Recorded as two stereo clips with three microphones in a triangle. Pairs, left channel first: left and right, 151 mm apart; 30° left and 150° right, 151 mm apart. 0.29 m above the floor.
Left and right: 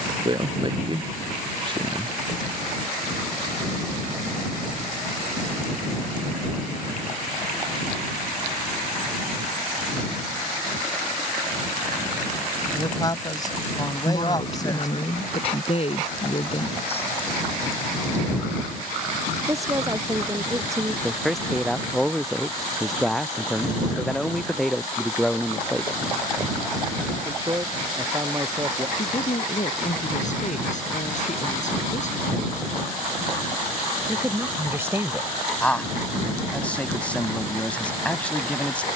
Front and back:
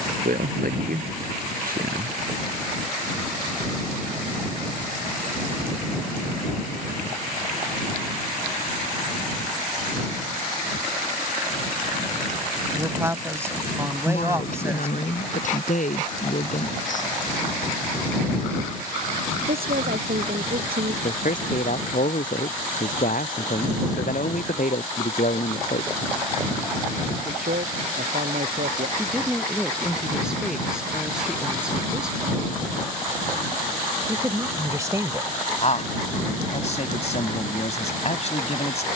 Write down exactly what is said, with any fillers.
Well, maybe. Soon. Your papa's gone way off since. But they were dogs. This was, I think, in eighteen. The first data or result is gas and turnips because I only potatoes to be grown in the States. In short, I found myself what he did not look into his face as he answered this question. He could not understand it. Ah, that sacred symbol of yours has actually given its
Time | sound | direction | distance
0.2 | a man speaking | 145° right | ?
12.7 | a man speaking | 145° left | ?
14.1 | a woman speaking | 50° left | ?
19.5 | a woman speaking | 160° right | ?
21.0 | a man speaking | straight ahead | ?
27.2 | a man speaking | 155° right | ?
29.0 | a woman speaking | 125° left | ?
34.1 | a woman speaking | 135° right | ?
35.6 | a man speaking | 10° left | ?